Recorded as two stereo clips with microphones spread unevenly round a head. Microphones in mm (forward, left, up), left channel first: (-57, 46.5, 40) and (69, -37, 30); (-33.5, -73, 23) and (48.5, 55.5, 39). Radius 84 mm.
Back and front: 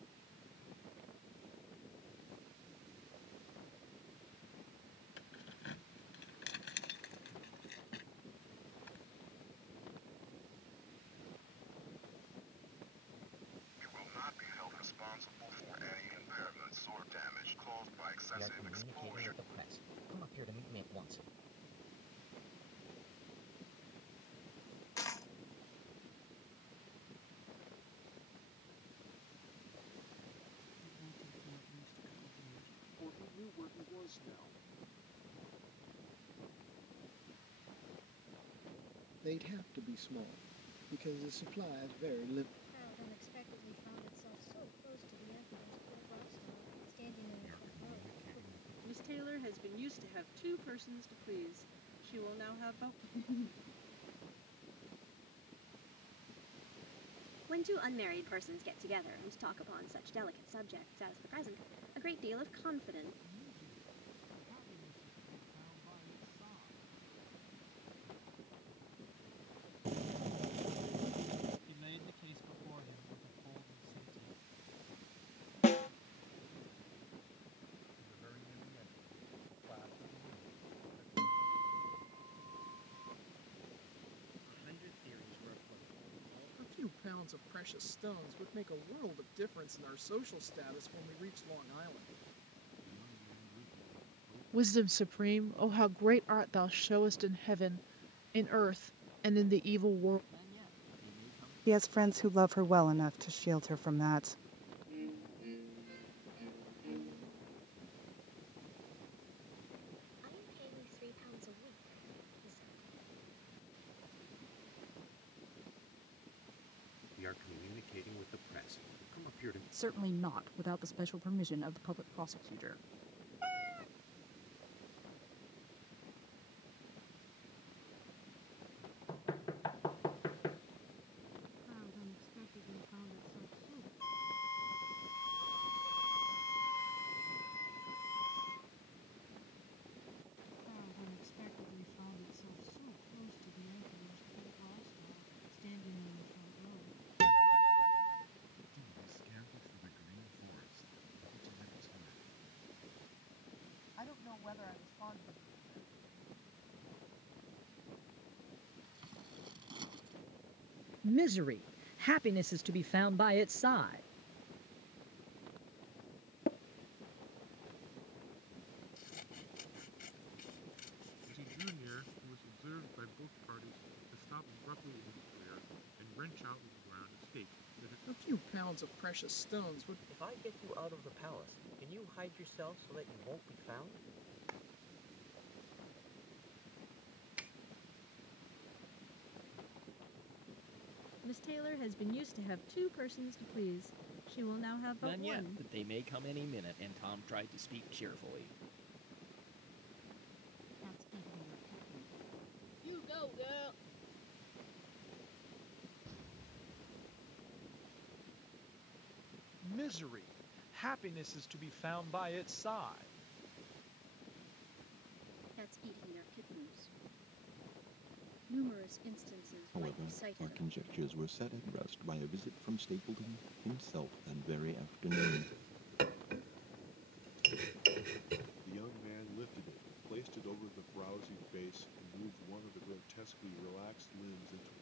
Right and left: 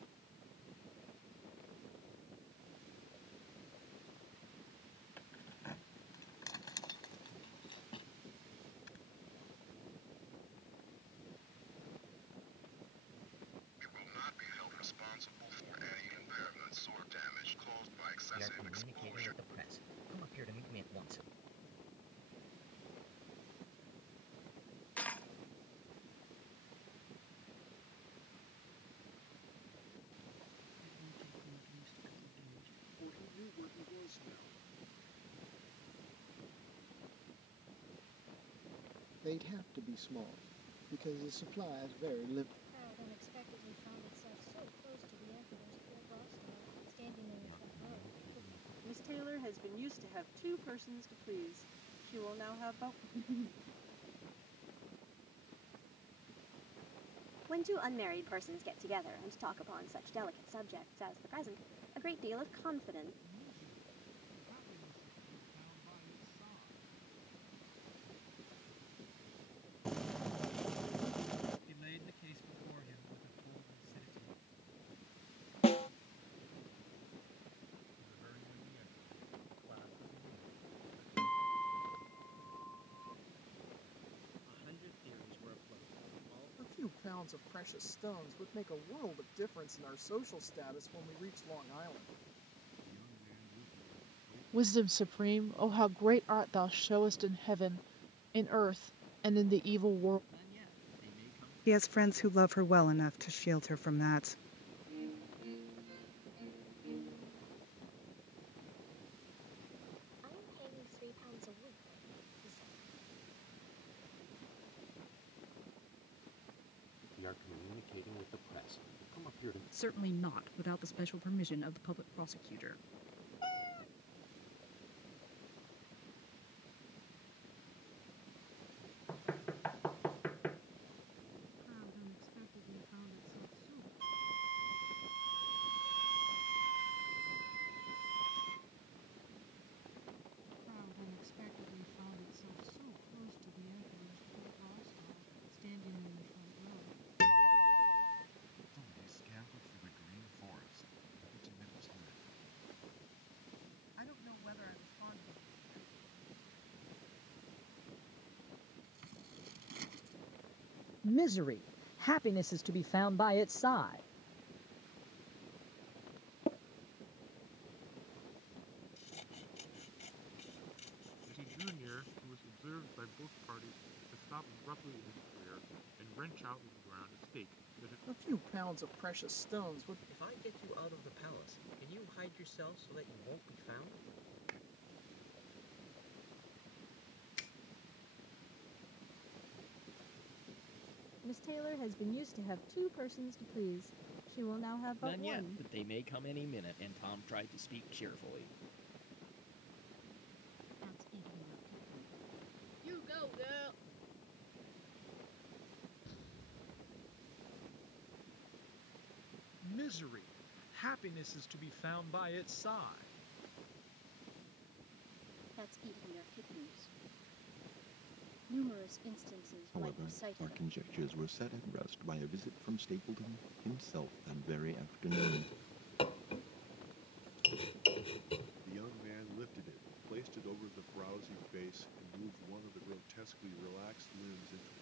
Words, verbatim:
We are communicating with the press. Come up here to meet me at once. They'd have to be small, because the supply is very limited. Crowd unexpectedly found itself so close to the entrance that Rothschild, standing in the front row. Miss Taylor has been used to have two persons to please. She will now have both. When two unmarried persons get together and talk upon such delicate subjects as the present, a great deal of confidence. Happiness is to be found by its side. He laid the case before him with a cold lucidity. It was a very windy night. Clouds and wind. A hundred theories were afloat. All a few pounds of precious stones would make a world of difference in our social status when we reach Long Island. The young man listened. Wisdom supreme, oh how great art thou showest in heaven, in earth, and in the evil world. And yet, they may come. He has friends who love her well enough to shield her from that. I am paying you three pounds a week, he said. We are communicating with the press. Come up here to... Certainly not without the special permission of the public prosecutor. The crowd unexpectedly found itself so... The crowd unexpectedly found itself so close to the Emperor's court Rostov, standing in the front row. So we scampered through the green forest, over to Victoria. I don't know whether I was fond of you, dear. Misery. Happiness is to be found by its side. As he drew near, he was observed by both parties to stop abruptly in his rear and wrench out of the ground a stake that had... A few pounds of precious stones would... If I get you out of the palace, can you hide yourself so that you won't be found? Miss Taylor has been used to have two persons to please. She will now have but None one. Yet, but they may come any minute, and Tom tried to speak cheerfully. That's even more potent. You go, girl! Misery. Happiness is to be found by its side. That's eating their kittens. Numerous instances However, might be cited. Our conjectures were set at rest by a visit from Stapleton himself that very afternoon. The young man lifted it, placed it over the frowsy face, and moved one of the grotesquely relaxed limbs into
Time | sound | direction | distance
5.2 | keys jangling | 160° left | ?
8.9 | snoring | 135° right | ?
13.8 | a man speaking | 40° left | ?
18.3 | a man speaking | 25° left | ?
25.0 | a dropped coin | 155° left | ?
30.8 | a man speaking | 75° left | ?
33.0 | a woman speaking | 150° right | ?
39.2 | a man speaking | 5° right | ?
42.5 | a woman speaking | 110° left | ?
47.4 | a man speaking | 65° right | ?
48.8 | a woman speaking | 15° right | ?
53.0 | a giggle | 130° left | ?
57.5 | a woman speaking | 15° right | ?
63.2 | a man speaking | 20° left | ?
69.8 | boiling | 30° right | ?
71.7 | a man speaking | 95° right | ?
75.6 | a snare drum | 175° right | ?
78.0 | a man speaking | 70° left | ?
81.2 | a guitar | 35° right | ?
84.5 | a man speaking | straight ahead | ?
86.6 | a woman speaking | 50° right | ?
92.8 | a man speaking | 20° left | ?
94.5 | a woman speaking | 5° right | ?
100.3 | a man speaking | 30° left | ?
101.7 | a woman speaking | 100° right | ?
104.9 | a violin | straight ahead | ?
110.2 | a woman speaking | 10° right | ?
117.2 | a man speaking | 175° left | ?
119.7 | a woman speaking | 100° right | ?
123.4 | a cat meowing | 110° right | ?
129.1 | knocking | 155° left | ?
131.5 | a woman speaking | 50° left | ?
134.0 | a flute | 75° left | ?
140.4 | a woman speaking | 100° left | ?
147.2 | a guitar | 85° right | ?
148.7 | a man speaking | 30° right | ?
154.0 | a woman speaking | 145° right | ?
158.8 | scissors | 30° left | ?
161.0 | a man speaking | 55° right | ?
166.5 | tapping | straight behind | ?
169.0 | scissors | 175° right | ?
171.3 | a man speaking | 25° right | ?
178.1 | a woman speaking | 130° left | ?
180.1 | a woman speaking | 115° right | ?
184.5 | a clap | 40° left | ?
187.4 | a finger snap | 115° right | ?
191.2 | a woman speaking | 165° left | ?
195.0 | a man speaking | 80° right | ?
200.8 | a woman speaking | 50° left | ?
202.8 | a child speaking | 95° left | ?
206.1 | an explosion | 105° right | ?
209.6 | a man speaking | 120° right | ?
215.6 | a woman speaking | 5° right | ?
219.7 | a man speaking | 15° left | ?
225.1 | chopping | 65° right | ?
228.7 | a man speaking | 100° left | ?